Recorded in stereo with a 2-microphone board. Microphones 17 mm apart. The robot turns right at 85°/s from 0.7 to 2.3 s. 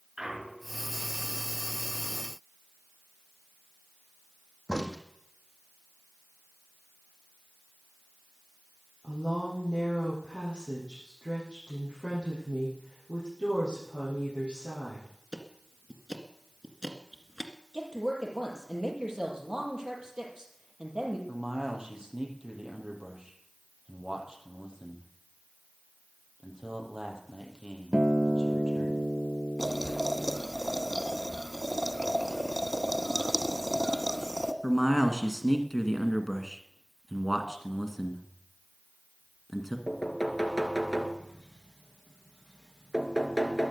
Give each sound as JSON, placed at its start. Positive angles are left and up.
{"t": 0.2, "sound": "a clunk", "side_deg": -40, "distance_m": 2.0}
{"t": 4.7, "sound": "a crack", "side_deg": 30, "distance_m": 2.0}
{"t": 9.0, "sound": "a woman speaking", "side_deg": -50, "distance_m": 8.0}
{"t": 15.3, "sound": "ticking", "side_deg": -30, "distance_m": 1.9}
{"t": 17.7, "sound": "a woman speaking", "side_deg": -55, "distance_m": 6.0}
{"t": 21.3, "sound": "a man speaking", "side_deg": -40, "distance_m": 4.5}
{"t": 27.9, "sound": "a guitar", "side_deg": -60, "distance_m": 0.6}
{"t": 29.6, "sound": "boiling", "side_deg": 0, "distance_m": 1.2}
{"t": 34.6, "sound": "a man speaking", "side_deg": 10, "distance_m": 1.9}
{"t": 39.9, "sound": "knocking", "side_deg": 10, "distance_m": 2.5}